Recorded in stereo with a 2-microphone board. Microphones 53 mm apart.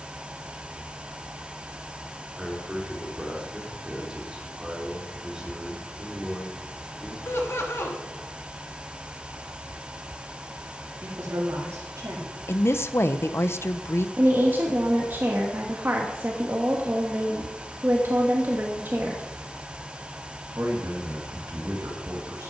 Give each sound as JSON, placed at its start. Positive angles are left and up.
{"t": 2.4, "sound": "a man speaking", "side_deg": -15, "distance_m": 3.0}
{"t": 7.2, "sound": "laughter", "side_deg": 55, "distance_m": 2.0}
{"t": 11.0, "sound": "a woman speaking", "side_deg": -65, "distance_m": 2.5}
{"t": 12.5, "sound": "a woman speaking", "side_deg": 50, "distance_m": 0.6}
{"t": 14.2, "sound": "a woman speaking", "side_deg": -40, "distance_m": 1.4}
{"t": 20.6, "sound": "a man speaking", "side_deg": -55, "distance_m": 2.0}